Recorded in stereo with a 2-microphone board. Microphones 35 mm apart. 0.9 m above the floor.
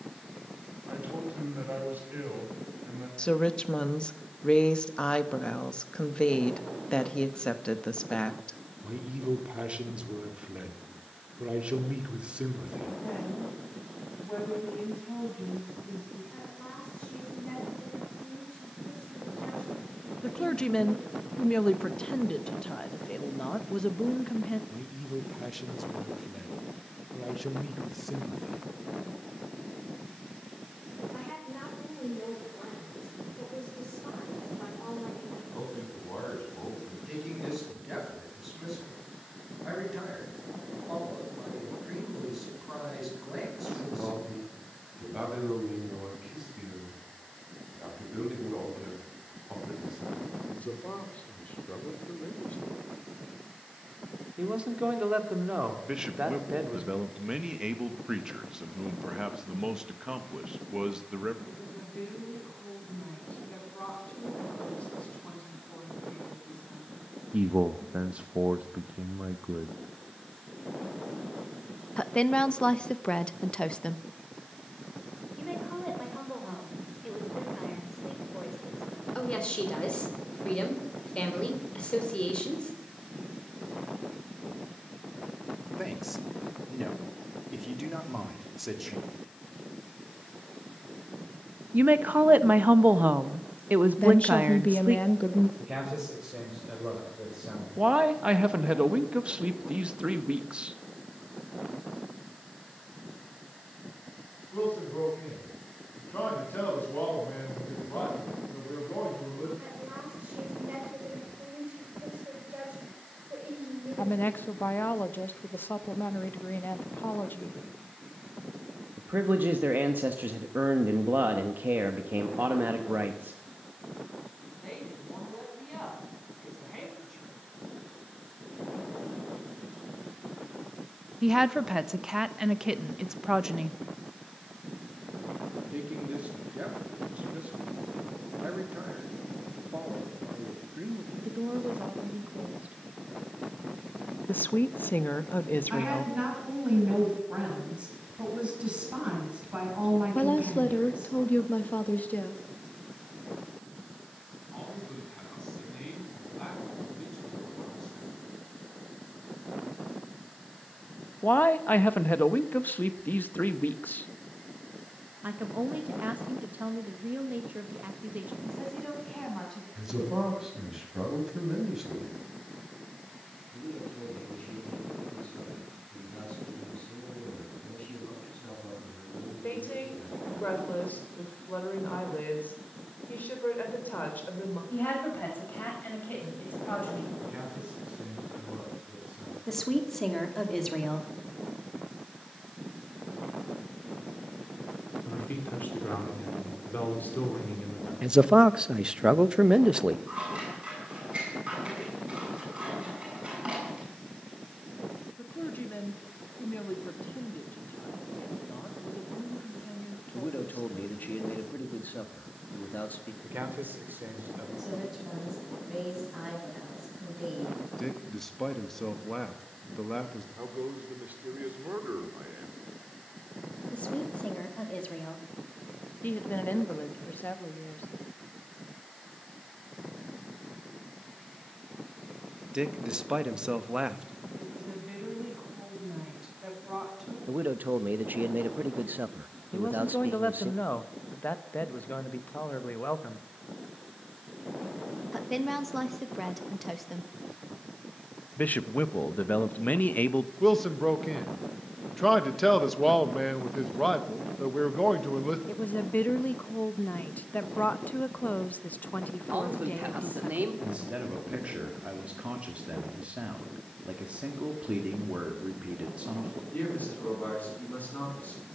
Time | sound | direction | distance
0.9 | a man speaking | 60° right (ahead or behind) | 4.5 m
3.2 | a woman speaking | 30° left (ahead or behind) | 1.1 m
8.8 | a man speaking | 35° right (ahead or behind) | 2 m
13.0 | a woman speaking | 40° left (ahead or behind) | 5 m
16.3 | a woman speaking | 25° left (ahead or behind) | 7 m
20.2 | a woman speaking | 20° left (ahead or behind) | 0.6 m
24.7 | a man speaking | centre (ahead or behind) | 1.0 m
31.1 | a woman speaking | 30° left (ahead or behind) | 4 m
35.5 | a man speaking | 50° left (ahead or behind) | 8 m
37.0 | a man speaking | 5° right (ahead or behind) | 7.5 m
43.6 | a man speaking | 15° right (ahead or behind) | 7 m
50.5 | a man speaking | 45° left (ahead or behind) | 2.5 m
54.4 | a man speaking | 35° right (ahead or behind) | 2.0 m
55.9 | a man speaking | 20° right (ahead or behind) | 1.2 m
61.5 | a woman speaking | 40° left (ahead or behind) | 7.5 m
67.3 | a man speaking | 40° right (ahead or behind) | 0.6 m
72.0 | a woman speaking | 30° left (ahead or behind) | 0.6 m
75.3 | a woman speaking | centre (ahead or behind) | 4 m
79.2 | a woman speaking | 35° left (ahead or behind) | 3 m
85.8 | a man speaking | 5° right (ahead or behind) | 1.9 m
91.7 | a woman speaking | 60° right (ahead or behind) | 0.7 m
94.0 | a woman speaking | 40° left (ahead or behind) | 1.0 m
95.6 | a man speaking | 15° right (ahead or behind) | 4 m
97.8 | a man speaking | 35° right (ahead or behind) | 1.2 m
104.5 | a man speaking | 65° left (ahead or behind) | 5.5 m
109.6 | a woman speaking | 55° right (ahead or behind) | 5 m
114.0 | a woman speaking | 75° left (ahead or behind) | 0.8 m
119.0 | a man speaking | 70° right (ahead or behind) | 0.9 m
124.6 | a woman speaking | 5° left (ahead or behind) | 6.5 m
131.2 | a woman speaking | 15° right (ahead or behind) | 0.7 m
135.7 | a man speaking | 45° right (ahead or behind) | 1.5 m
141.2 | a woman speaking | 45° right (ahead or behind) | 1.3 m
144.3 | a woman speaking | 70° left (ahead or behind) | 0.7 m
145.7 | a woman speaking | 35° right (ahead or behind) | 6 m
150.2 | a woman speaking | 55° left (ahead or behind) | 1.1 m
154.5 | a man speaking | 15° left (ahead or behind) | 8 m
161.2 | a man speaking | 65° left (ahead or behind) | 0.8 m
165.2 | a woman speaking | 55° right (ahead or behind) | 1.1 m
168.4 | a woman speaking | 15° left (ahead or behind) | 6 m
169.8 | a man speaking | 10° right (ahead or behind) | 5 m
173.5 | a man speaking | 35° left (ahead or behind) | 9.5 m
179.4 | a woman speaking | 60° left (ahead or behind) | 4 m
184.7 | a woman speaking | 65° left (ahead or behind) | 6 m
187.2 | a man speaking | 35° right (ahead or behind) | 7 m
189.5 | a woman speaking | 10° left (ahead or behind) | 2.5 m
195.1 | a man speaking | 60° left (ahead or behind) | 3 m
198.0 | a man speaking | 25° right (ahead or behind) | 0.5 m
200.1 | scissors | 35° right (ahead or behind) | 8 m
205.2 | a woman speaking | 65° left (ahead or behind) | 1.5 m
210.1 | a man speaking | 60° left (ahead or behind) | 1.6 m
213.2 | a man speaking | 80° right | 2.5 m
214.6 | a woman speaking | 10° right (ahead or behind) | 7 m
217.8 | a man speaking | 10° left (ahead or behind) | 0.9 m
220.3 | a man speaking | 60° right (ahead or behind) | 2 m
223.7 | a woman speaking | 40° left (ahead or behind) | 1.8 m
226.0 | a woman speaking | 65° left (ahead or behind) | 1.1 m
232.5 | a man speaking | 25° right (ahead or behind) | 0.9 m
234.4 | a woman speaking | 15° right (ahead or behind) | 5.5 m
237.3 | a man speaking | 65° right (ahead or behind) | 0.5 m
239.5 | a man speaking | 60° left (ahead or behind) | 0.8 m
245.1 | a woman speaking | centre (ahead or behind) | 1.1 m
248.4 | a man speaking | 55° left (ahead or behind) | 0.5 m
250.4 | a man speaking | 5° left (ahead or behind) | 0.9 m
255.5 | a woman speaking | 55° left (ahead or behind) | 0.6 m
259.3 | a man speaking | 60° right (ahead or behind) | 2 m
260.6 | a man speaking | 40° right (ahead or behind) | 1.5 m
266.5 | a man speaking | 55° left (ahead or behind) | 8.5 m